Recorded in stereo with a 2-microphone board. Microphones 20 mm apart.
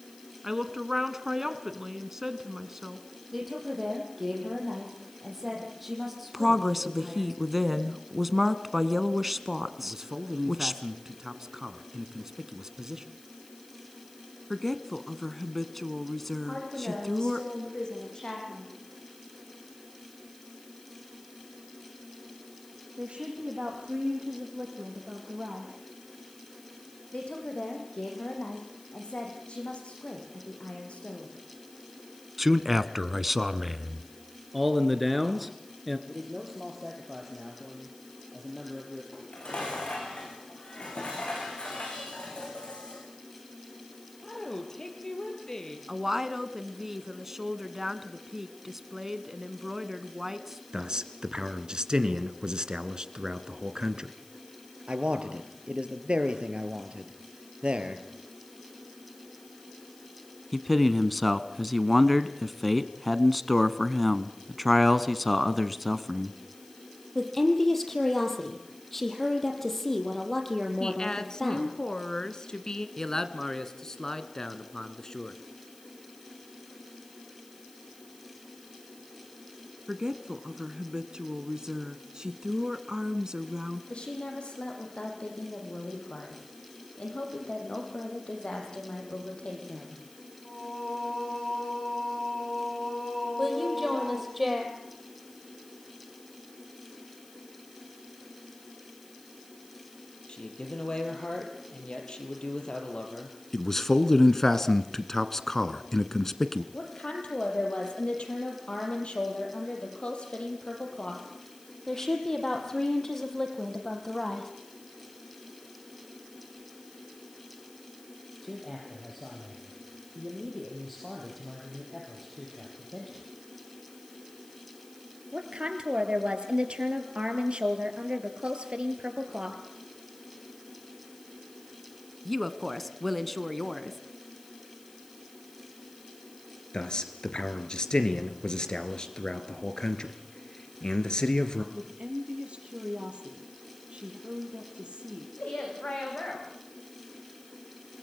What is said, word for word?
I looked around triumphantly and said to myself, They took her there, gave her a knife, and said she must... Progress of the heat within was marked by yellowish spots, it was folded and which fastened to Top's collar in a conspicuous position. Forgetful of her habitual reserve, she threw her... There should be about three inches of liquid above the well. They took her there, gave her a knife, and said she must scrape at the iron stove. Soon after, I saw a man. All in the Downs? Yeah. It is no small sacrifice now for you, as a member of your... Oh, take me with me. A wide-open V from the shoulder down to the peak displayed an embroidered white... Thus, the power of Justinian was established throughout the whole country. I wanted it. It is the very thing I wanted. There. He pitied himself as he wondered if fate had in store for him the trials he saw others suffering. With envious curiosity, she hurried up to see what a luckier mortal he had found. He adds new horrors to be... He allowed Marius to slide down upon the shore. Forgetful of her habitual reserve, she threw her arms around... But she never slept without thinking of Willie Clark, and hoping that no further disaster might overtake him. Will you join us, Jack? She had given away her heart, and yet she would do without a lover. It was folded and fastened to Top's collar in a conspicuous... What contour there was in the turn of arm and shoulder under the close-fitting purple cloth. There should be about three inches of liquid above the rise. Soon after I saw him, he immediately responded to my renewed efforts to attract attention. What contour there was in the turn of arm and shoulder under the close-fitting purple cloth. You, of course, will ensure yours. Thus, the power of Justinian was established throughout the whole country, and the city of Rome... With envious curiosity, she hurried up to see... He is Rail Girl.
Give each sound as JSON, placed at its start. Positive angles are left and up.
{"t": 0.4, "sound": "a woman speaking", "side_deg": -15, "distance_m": 1.5}
{"t": 3.3, "sound": "a woman speaking", "side_deg": 0, "distance_m": 6.5}
{"t": 6.3, "sound": "a woman speaking", "side_deg": 0, "distance_m": 1.2}
{"t": 9.8, "sound": "a man speaking", "side_deg": -25, "distance_m": 1.5}
{"t": 14.5, "sound": "a woman speaking", "side_deg": 15, "distance_m": 1.3}
{"t": 16.5, "sound": "a woman speaking", "side_deg": 45, "distance_m": 10.0}
{"t": 23.0, "sound": "a woman speaking", "side_deg": -55, "distance_m": 7.0}
{"t": 27.1, "sound": "a woman speaking", "side_deg": 80, "distance_m": 7.0}
{"t": 32.4, "sound": "a man speaking", "side_deg": -5, "distance_m": 1.0}
{"t": 34.5, "sound": "a man speaking", "side_deg": -5, "distance_m": 2.0}
{"t": 36.1, "sound": "a man speaking", "side_deg": -5, "distance_m": 3.5}
{"t": 39.1, "sound": "dishes clattering", "side_deg": 80, "distance_m": 7.0}
{"t": 44.2, "sound": "a woman speaking", "side_deg": 35, "distance_m": 3.5}
{"t": 45.9, "sound": "a woman speaking", "side_deg": -15, "distance_m": 1.3}
{"t": 50.7, "sound": "a man speaking", "side_deg": -35, "distance_m": 1.8}
{"t": 54.9, "sound": "a man speaking", "side_deg": -60, "distance_m": 3.0}
{"t": 60.5, "sound": "a man speaking", "side_deg": 0, "distance_m": 1.0}
{"t": 67.2, "sound": "a woman speaking", "side_deg": 20, "distance_m": 4.5}
{"t": 70.8, "sound": "a woman speaking", "side_deg": 40, "distance_m": 1.8}
{"t": 73.0, "sound": "a man speaking", "side_deg": 35, "distance_m": 1.6}
{"t": 79.9, "sound": "a woman speaking", "side_deg": -35, "distance_m": 1.2}
{"t": 83.9, "sound": "a woman speaking", "side_deg": 60, "distance_m": 7.5}
{"t": 90.5, "sound": "singing", "side_deg": 40, "distance_m": 5.0}
{"t": 93.4, "sound": "a woman speaking", "side_deg": -5, "distance_m": 4.5}
{"t": 100.3, "sound": "a man speaking", "side_deg": 50, "distance_m": 4.5}
{"t": 103.5, "sound": "a man speaking", "side_deg": 20, "distance_m": 1.3}
{"t": 106.7, "sound": "a woman speaking", "side_deg": 65, "distance_m": 5.0}
{"t": 111.9, "sound": "a woman speaking", "side_deg": 20, "distance_m": 5.0}
{"t": 118.4, "sound": "a man speaking", "side_deg": 10, "distance_m": 5.0}
{"t": 125.3, "sound": "a woman speaking", "side_deg": -55, "distance_m": 3.0}
{"t": 132.2, "sound": "a woman speaking", "side_deg": 5, "distance_m": 1.3}
{"t": 136.7, "sound": "a man speaking", "side_deg": 40, "distance_m": 2.5}
{"t": 141.7, "sound": "a woman speaking", "side_deg": -70, "distance_m": 4.5}
{"t": 145.3, "sound": "a woman speaking", "side_deg": 80, "distance_m": 9.5}